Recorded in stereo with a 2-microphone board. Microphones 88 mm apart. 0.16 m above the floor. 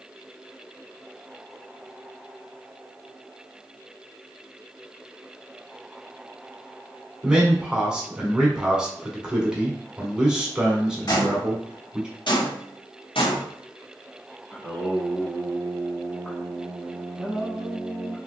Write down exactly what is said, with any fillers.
The men passed and repassed a declivity on loose stones and gravel, which... Hello. Hello.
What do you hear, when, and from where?
7.2 s a man speaking: 10° right (ahead or behind), 1.2 m
11.1 s footsteps: 50° left (ahead or behind), 1.9 m; by 13.5 s 80° left, 1.1 m
14.5 s singing: 15° left (ahead or behind), 1.1 m